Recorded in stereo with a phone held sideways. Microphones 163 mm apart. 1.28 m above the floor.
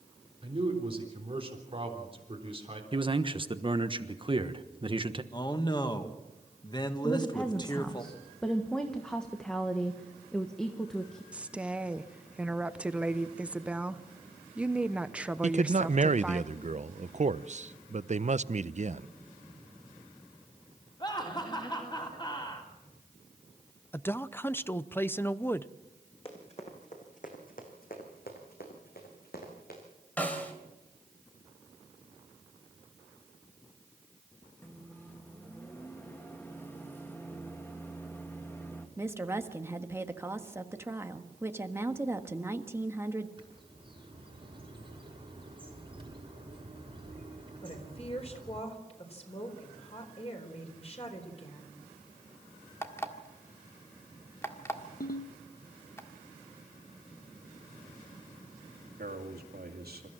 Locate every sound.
0.4 s a man speaking: 35° right (ahead or behind), 3.5 m
2.9 s a man speaking: 35° right (ahead or behind), 1.2 m
5.3 s a man speaking: 25° left (ahead or behind), 1.8 m
7.0 s a woman speaking: 5° left (ahead or behind), 1.3 m
11.3 s a woman speaking: 5° right (ahead or behind), 0.8 m
15.4 s a man speaking: 50° right (ahead or behind), 0.5 m
21.0 s laughter: 30° left (ahead or behind), 3 m
23.9 s a man speaking: 15° left (ahead or behind), 0.6 m
26.2 s running footsteps: 40° left (ahead or behind), 4 m; by 29.8 s 70° left (ahead or behind), 5.5 m
30.2 s a snare drum: 10° left (ahead or behind), 3 m
34.6 s a microwave: 15° left (ahead or behind), 1.7 m
39.0 s a woman speaking: 15° right (ahead or behind), 1.4 m
43.4 s a bird: 30° right (ahead or behind), 6 m
47.6 s a woman speaking: 40° left (ahead or behind), 4 m
52.8 s an alarm clock: 15° left (ahead or behind), 1.5 m
55.0 s a ringtone: 65° left (ahead or behind), 0.8 m
59.0 s a man speaking: 80° right, 2.5 m